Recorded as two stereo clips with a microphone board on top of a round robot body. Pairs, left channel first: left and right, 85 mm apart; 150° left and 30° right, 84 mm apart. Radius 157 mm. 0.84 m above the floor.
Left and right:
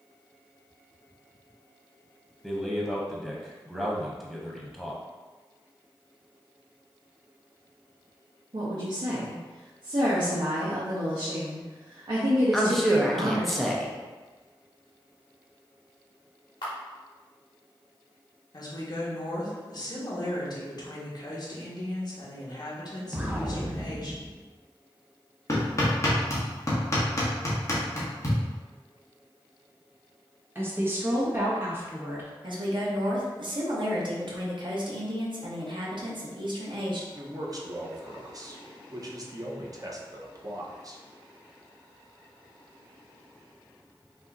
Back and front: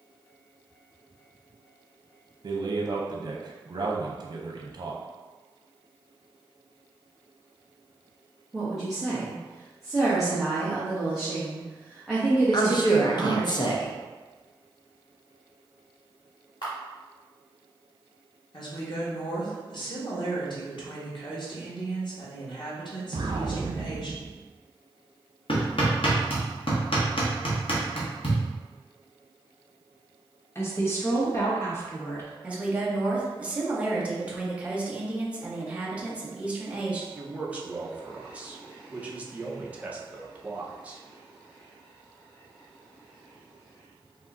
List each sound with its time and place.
2.4 s a man speaking: 10° right, 0.8 m
8.5 s a woman speaking: 115° right, 0.9 m
12.5 s a woman speaking: straight behind, 0.9 m
16.6 s a camera shutter: 115° left, 0.6 m
18.5 s a woman speaking: 125° left, 1.5 m
23.1 s an explosion: 25° right, 0.9 m
25.5 s hammering: 145° left, 1.2 m
30.6 s a woman speaking: 150° right, 1.4 m
32.4 s a woman speaking: 105° right, 1.2 m
37.1 s a man speaking: 95° right, 1.0 m